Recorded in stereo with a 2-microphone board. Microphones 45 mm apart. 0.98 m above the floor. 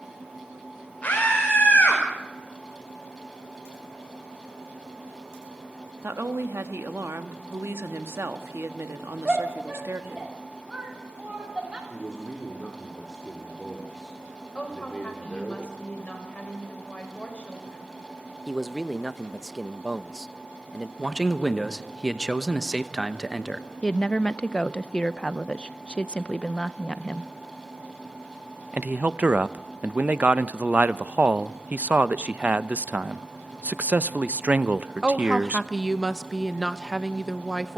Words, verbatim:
Not only had he alarmed Louise and himself, he admitted, on the circular staircase. He was really nothing but skinny boys. Oh, how happy he must be not having to provide more children. He was really nothing but skin and bones. And in watching the windows, he had chosen a safe time to enter. He had never meant to go to Fyodor Pavlovich. She had simply been laughing at him. And he helped her up, and when they got into the light of the hall, he saw that she had, this time, successfully strangled her oh, tears. Oh, how happy you must be in not having either wife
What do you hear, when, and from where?
1.0 s a scream: 30° left (ahead or behind), 4.5 m
6.0 s a woman speaking: 65° right (ahead or behind), 1.4 m
9.2 s a shout: 20° right (ahead or behind), 3 m
11.9 s a man speaking: 5° right (ahead or behind), 3 m
14.6 s a woman speaking: 25° left (ahead or behind), 5.5 m
18.5 s a man speaking: centre (ahead or behind), 0.6 m
21.0 s a man speaking: 5° left (ahead or behind), 0.9 m
23.8 s a woman speaking: 25° left (ahead or behind), 0.5 m
28.7 s a man speaking: 30° right (ahead or behind), 0.5 m
35.0 s a woman speaking: 5° right (ahead or behind), 0.9 m